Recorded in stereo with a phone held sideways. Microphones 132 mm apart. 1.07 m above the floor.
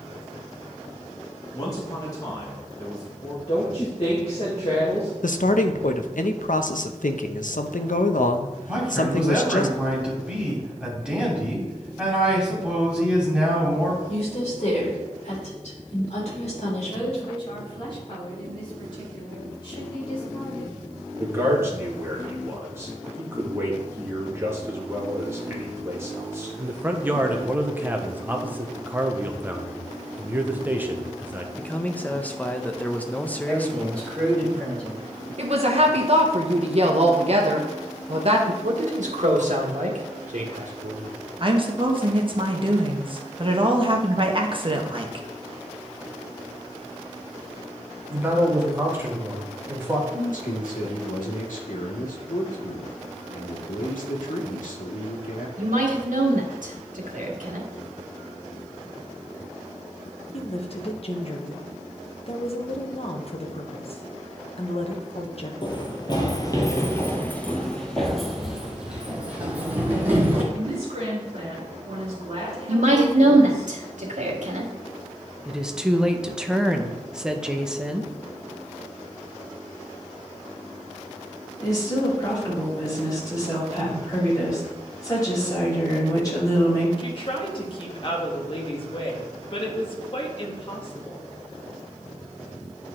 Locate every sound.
1.5 s a man speaking: 25° left (ahead or behind), 1.4 m
3.5 s a woman speaking: 45° left (ahead or behind), 1.8 m
5.2 s a man speaking: 80° left, 0.6 m
8.7 s a man speaking: 5° right (ahead or behind), 3 m
14.1 s a woman speaking: 55° left (ahead or behind), 3.5 m
16.9 s a woman speaking: 40° left (ahead or behind), 3 m
21.2 s a man speaking: 20° right (ahead or behind), 1.8 m
26.6 s a man speaking: 15° right (ahead or behind), 0.8 m
31.6 s a man speaking: 10° left (ahead or behind), 0.7 m
33.5 s a man speaking: 10° left (ahead or behind), 2.5 m
35.4 s a woman speaking: 50° right (ahead or behind), 0.9 m
38.6 s a man speaking: 65° right (ahead or behind), 1.4 m
41.4 s a woman speaking: 40° right (ahead or behind), 1.0 m
48.1 s a man speaking: 15° right (ahead or behind), 1.6 m
50.1 s a man speaking: 85° left, 1.8 m
55.6 s a woman speaking: 85° right, 1.5 m
60.3 s a woman speaking: 50° left (ahead or behind), 1.0 m
65.6 s running footsteps: 35° left (ahead or behind), 1.3 m; by 70.4 s 15° right (ahead or behind), 2.5 m
70.5 s a woman speaking: 50° right (ahead or behind), 2.5 m
72.7 s a woman speaking: 65° right (ahead or behind), 1.8 m
75.5 s a woman speaking: 5° right (ahead or behind), 0.7 m
81.6 s a woman speaking: 30° left (ahead or behind), 3 m
87.0 s a woman speaking: 40° left (ahead or behind), 1.5 m